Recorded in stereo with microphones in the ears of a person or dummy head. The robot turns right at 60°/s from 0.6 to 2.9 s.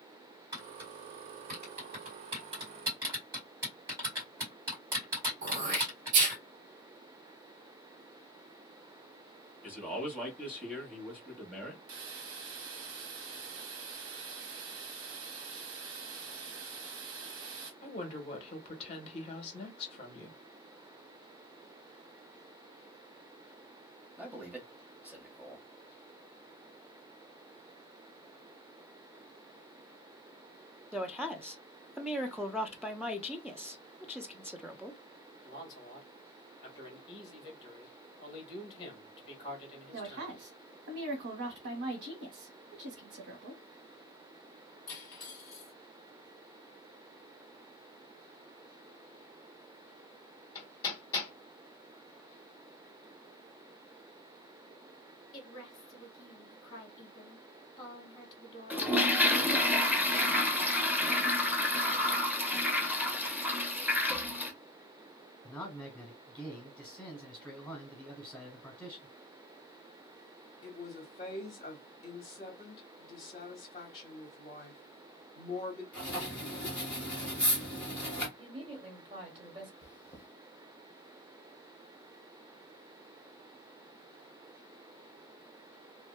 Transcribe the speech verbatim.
Is it always like this here? He whispered to Merritt. I wonder what he'll pretend he has next from you. I believe it, said Nicole. So it has. A miracle wrought by my genius, which is considerable. Lancelot, after an easy victory, only doomed him to be carded in his turn. No, it has. A miracle wrought by my genius, which is considerable. It rests with you, cried eagerly, following her to the door. The non-magnetic gain descends in a straight line to the other side of the partition. It was a phase of incessant dissatisfaction with life, morbid. He immediately replied to the best.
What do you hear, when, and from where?
0.5 s tapping: 20° right (ahead or behind), 1.8 m; by 6.4 s 10° right (ahead or behind), 1.8 m
5.4 s throat clearing: 35° right (ahead or behind), 0.9 m
9.6 s a man speaking: 10° left (ahead or behind), 1.2 m
11.9 s a hiss: 75° right (ahead or behind), 0.8 m
17.8 s a woman speaking: 45° left (ahead or behind), 1.1 m
24.2 s a man speaking: centre (ahead or behind), 1.0 m
30.9 s a woman speaking: 10° left (ahead or behind), 0.6 m
35.4 s a man speaking: 40° left (ahead or behind), 1.4 m
39.9 s a woman speaking: 75° right (ahead or behind), 0.9 m
44.9 s cutlery clinking: 25° left (ahead or behind), 1.5 m
50.5 s hammering: 35° left (ahead or behind), 1.6 m
55.3 s a woman speaking: 40° left (ahead or behind), 1.3 m
58.7 s a toilet flushing: 5° left (ahead or behind), 0.6 m
65.4 s a man speaking: 5° left (ahead or behind), 0.7 m
70.6 s a woman speaking: 40° left (ahead or behind), 1.7 m
75.9 s writing: 10° left (ahead or behind), 1.5 m
78.4 s a woman speaking: 20° right (ahead or behind), 1.3 m
79.8 s chewing: 35° left (ahead or behind), 0.7 m